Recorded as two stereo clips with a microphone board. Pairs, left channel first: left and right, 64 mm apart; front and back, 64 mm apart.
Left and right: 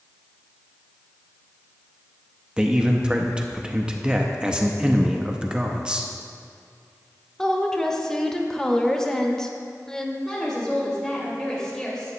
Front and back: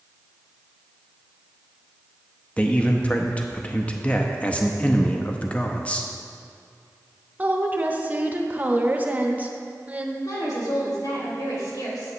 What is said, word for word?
They even threatened to put him to death as an enemy of the gods. Oh, dress suit and colors and... and... letters as old as that are very scarce.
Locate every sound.
2.6 s a man speaking: 35° right, 0.6 m
7.4 s a woman speaking: 155° left, 0.8 m
10.2 s a woman speaking: 5° left, 3 m